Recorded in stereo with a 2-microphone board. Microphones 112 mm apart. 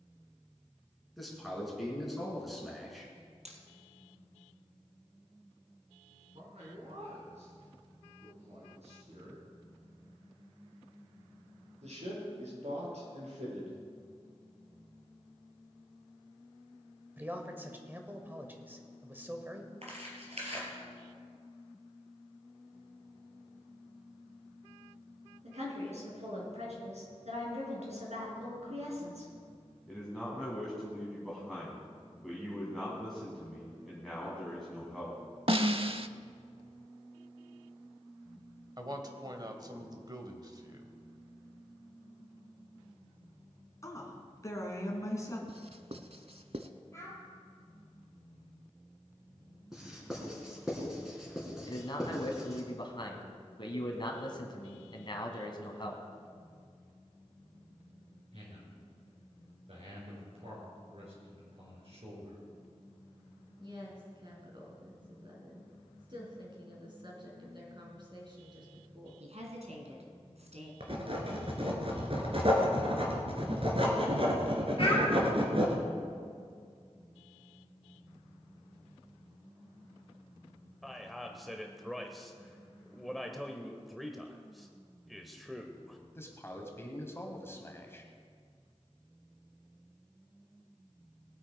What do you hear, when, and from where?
1.2 s a man speaking: centre (ahead or behind), 4.5 m
3.5 s a dropped coin: 70° right (ahead or behind), 2 m
6.3 s a man speaking: 65° right (ahead or behind), 3.5 m
11.8 s a man speaking: 70° right (ahead or behind), 6 m
17.2 s a man speaking: 15° right (ahead or behind), 1.4 m
19.8 s tearing paper: 60° right (ahead or behind), 3.5 m
25.4 s a woman speaking: 75° right (ahead or behind), 5 m
29.9 s a man speaking: centre (ahead or behind), 2.5 m
35.5 s a snare drum: 50° right (ahead or behind), 0.5 m
38.8 s a man speaking: 35° right (ahead or behind), 1.4 m
43.8 s a woman speaking: 25° left (ahead or behind), 2.5 m
45.5 s writing: 65° right (ahead or behind), 0.8 m
46.9 s a child speaking: 25° left (ahead or behind), 4.5 m
49.7 s writing: 5° right (ahead or behind), 3.5 m
51.6 s a man speaking: 40° left (ahead or behind), 2 m
58.3 s a man speaking: 60° right (ahead or behind), 5.5 m
63.6 s a woman speaking: 45° right (ahead or behind), 4 m
69.2 s a woman speaking: 70° right (ahead or behind), 2.5 m
70.8 s writing: 50° right (ahead or behind), 2 m
74.8 s a child speaking: 50° left (ahead or behind), 5 m
80.8 s a man speaking: centre (ahead or behind), 1.0 m
86.2 s a man speaking: 20° left (ahead or behind), 2 m